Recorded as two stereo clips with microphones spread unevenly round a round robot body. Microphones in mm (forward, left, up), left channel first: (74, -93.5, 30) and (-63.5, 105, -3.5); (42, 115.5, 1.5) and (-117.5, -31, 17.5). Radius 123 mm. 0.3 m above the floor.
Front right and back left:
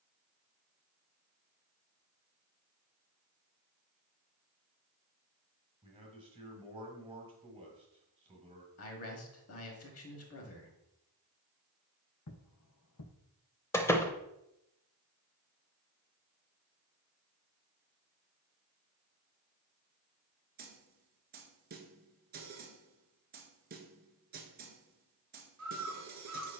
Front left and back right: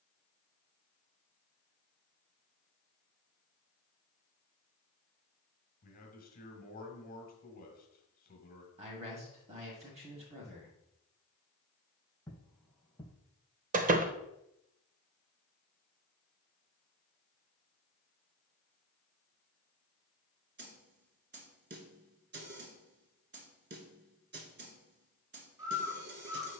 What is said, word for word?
We had to steer more and more to the west so that our I rest thy affectionate brother.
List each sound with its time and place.
5.8 s a man speaking: 65° left, 1.6 m
8.8 s a man speaking: 75° right, 1.6 m
12.3 s footsteps: 40° right, 1.2 m
13.7 s a door slam: 140° right, 0.6 m
20.6 s a snare drum: straight behind, 1.2 m
25.6 s a bird: 150° left, 2 m